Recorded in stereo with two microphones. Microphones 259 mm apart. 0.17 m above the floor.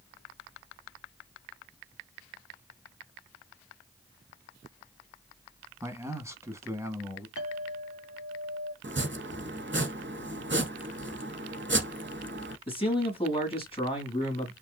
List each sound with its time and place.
5.8 s a man speaking: 10° right (ahead or behind), 1.2 m
7.4 s a clink: 65° right (ahead or behind), 2.5 m
8.8 s chopping: 45° right (ahead or behind), 0.7 m
12.7 s a man speaking: 20° left (ahead or behind), 1.7 m